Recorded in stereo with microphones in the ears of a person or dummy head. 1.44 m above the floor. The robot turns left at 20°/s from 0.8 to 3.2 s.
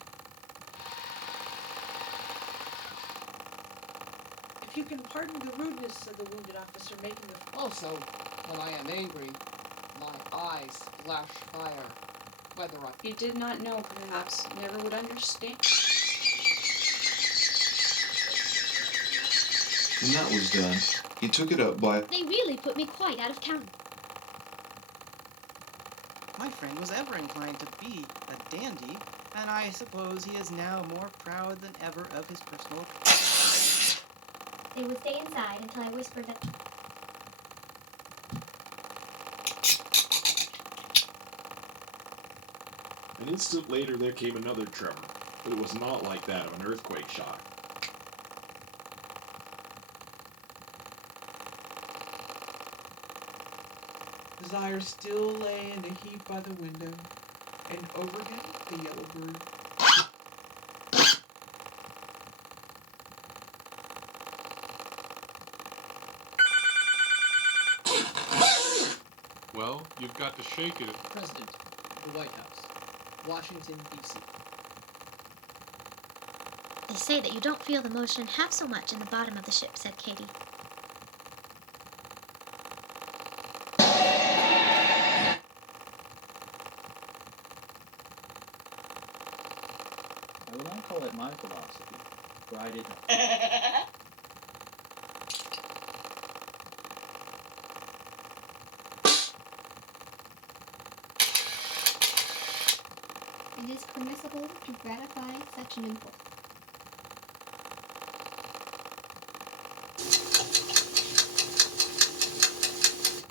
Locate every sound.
4.6 s a woman speaking: 40° left (ahead or behind), 1.9 m
7.5 s a woman speaking: 35° left (ahead or behind), 2.5 m
13.0 s a woman speaking: 50° left (ahead or behind), 2.5 m
15.6 s a bird: 50° left (ahead or behind), 0.6 m
20.0 s a man speaking: 45° left (ahead or behind), 1.4 m
22.1 s a woman speaking: 35° left (ahead or behind), 0.9 m
26.4 s a man speaking: 80° right, 0.7 m
33.0 s tearing paper: 45° right (ahead or behind), 1.2 m
34.8 s a woman speaking: 60° right (ahead or behind), 2 m
36.4 s a thud: 60° right (ahead or behind), 1.5 m
39.5 s tape being pulled: 35° left (ahead or behind), 2.5 m
43.2 s a man speaking: 75° right (ahead or behind), 1.1 m
47.8 s a finger snap: 90° right, 2.5 m
54.4 s a woman speaking: 50° left (ahead or behind), 2.5 m
59.8 s a zipper: 75° left (ahead or behind), 0.6 m
66.4 s a phone ringing: 45° right (ahead or behind), 1.6 m
67.8 s a zipper: 30° right (ahead or behind), 1.1 m
69.5 s a man speaking: 20° right (ahead or behind), 0.9 m
71.0 s a man speaking: 75° left (ahead or behind), 1.9 m
76.9 s a woman speaking: 65° right (ahead or behind), 0.6 m
83.8 s a shout: 20° left (ahead or behind), 0.8 m
90.5 s a man speaking: 10° left (ahead or behind), 0.9 m
93.1 s laughter: 55° right (ahead or behind), 1.4 m
95.3 s crushing: 30° left (ahead or behind), 1.7 m
99.0 s a snare drum: 65° right (ahead or behind), 1.3 m
101.2 s a camera shutter: 35° right (ahead or behind), 1.0 m
103.6 s a woman speaking: 10° left (ahead or behind), 1.7 m
110.0 s ticking: 75° right (ahead or behind), 2.0 m